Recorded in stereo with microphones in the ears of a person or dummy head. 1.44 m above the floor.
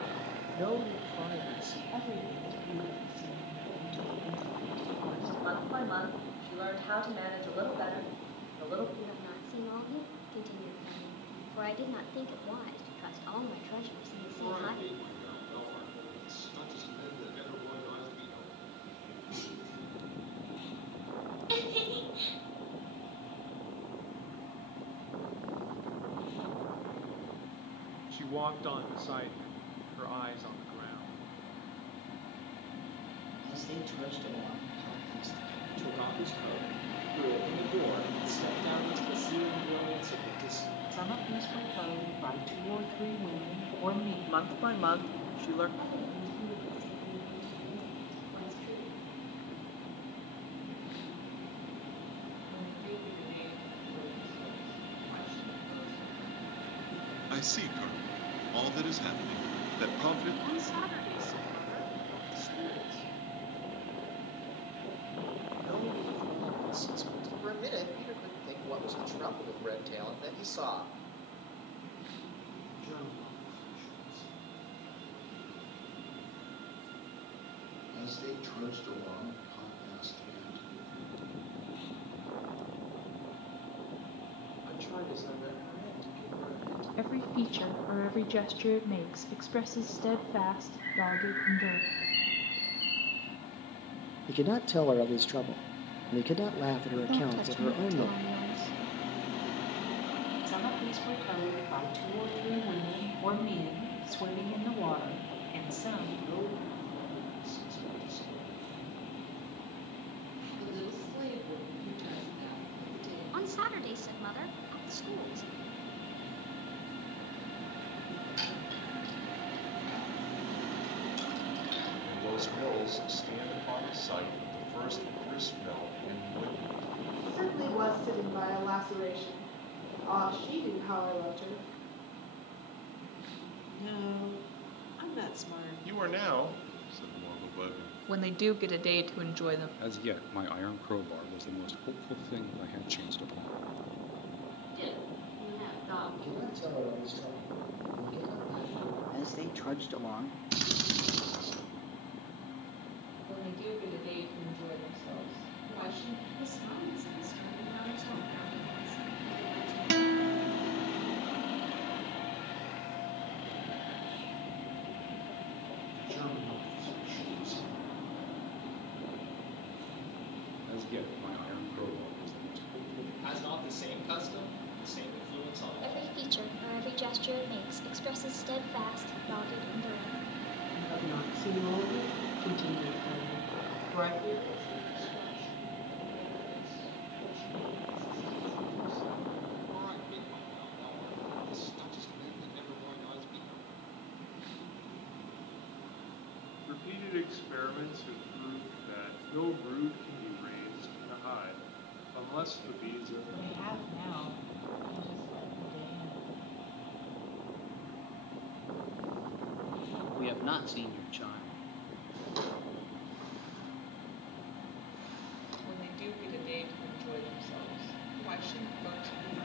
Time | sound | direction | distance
0.5 | a man speaking | 30° right (ahead or behind) | 0.9 m
1.9 | a woman speaking | 15° right (ahead or behind) | 2.5 m
5.4 | a woman speaking | 30° right (ahead or behind) | 2.5 m
9.0 | a woman speaking | 55° left (ahead or behind) | 1.5 m
14.4 | a man speaking | 60° right (ahead or behind) | 4.5 m
19.3 | a clunk | 30° right (ahead or behind) | 4 m
21.5 | a giggle | 15° right (ahead or behind) | 2.5 m
28.1 | a man speaking | 30° right (ahead or behind) | 0.6 m
33.4 | a man speaking | 30° right (ahead or behind) | 4 m
35.7 | a man speaking | 60° right (ahead or behind) | 1.2 m
40.9 | a woman speaking | 10° left (ahead or behind) | 1.3 m
44.3 | a woman speaking | 60° left (ahead or behind) | 0.7 m
45.8 | a woman speaking | 55° right (ahead or behind) | 4.5 m
52.5 | a woman speaking | 55° right (ahead or behind) | 6.5 m
57.3 | a man speaking | 60° right (ahead or behind) | 0.7 m
60.4 | a woman speaking | 75° right (ahead or behind) | 1.2 m
65.6 | a man speaking | 50° right (ahead or behind) | 2.5 m
67.4 | a man speaking | 10° right (ahead or behind) | 2 m
72.7 | a man speaking | 10° left (ahead or behind) | 1.8 m
77.9 | a man speaking | 10° right (ahead or behind) | 4.5 m
84.7 | a woman speaking | 25° left (ahead or behind) | 5.5 m
87.0 | a woman speaking | 75° left (ahead or behind) | 0.6 m
90.8 | a bird | 25° left (ahead or behind) | 1.4 m
94.3 | a man speaking | 20° left (ahead or behind) | 0.5 m
97.1 | a woman speaking | 60° right (ahead or behind) | 0.5 m
100.5 | a woman speaking | 25° left (ahead or behind) | 1.7 m
106.2 | a man speaking | 50° left (ahead or behind) | 1.5 m
110.4 | a woman speaking | 55° right (ahead or behind) | 2.0 m
113.3 | a woman speaking | 70° right (ahead or behind) | 0.8 m
118.4 | a chime | 10° right (ahead or behind) | 5 m
122.0 | a man speaking | 15° right (ahead or behind) | 2.5 m
127.2 | a woman speaking | 35° right (ahead or behind) | 2 m
133.8 | a woman speaking | 70° left (ahead or behind) | 2 m
135.8 | a man speaking | 55° right (ahead or behind) | 0.9 m
138.1 | a woman speaking | 65° right (ahead or behind) | 0.6 m
139.8 | a man speaking | 65° left (ahead or behind) | 0.6 m
144.8 | a woman speaking | 75° right (ahead or behind) | 6 m
146.2 | a man speaking | 35° right (ahead or behind) | 3 m
149.1 | a man speaking | 5° left (ahead or behind) | 0.6 m
150.5 | a drill | 50° right (ahead or behind) | 1.7 m
153.3 | a woman speaking | 30° right (ahead or behind) | 4 m
156.4 | a woman speaking | 80° right | 3 m
159.9 | a guitar | 55° right (ahead or behind) | 0.7 m
165.9 | a man speaking | 50° right (ahead or behind) | 2 m
170.7 | a man speaking | 40° right (ahead or behind) | 2.5 m
173.2 | a man speaking | 50° left (ahead or behind) | 3 m
175.8 | a woman speaking | 15° right (ahead or behind) | 1.6 m
180.8 | a woman speaking | 30° left (ahead or behind) | 3.5 m
184.2 | a woman speaking | 5° right (ahead or behind) | 3 m
189.7 | a man speaking | 30° right (ahead or behind) | 2.5 m
196.7 | a man speaking | 55° left (ahead or behind) | 1.6 m
203.3 | a woman speaking | 5° left (ahead or behind) | 3.5 m
210.2 | a man speaking | 35° left (ahead or behind) | 0.8 m
212.1 | a drawer | 65° right (ahead or behind) | 2.5 m
215.7 | a woman speaking | 60° left (ahead or behind) | 2.5 m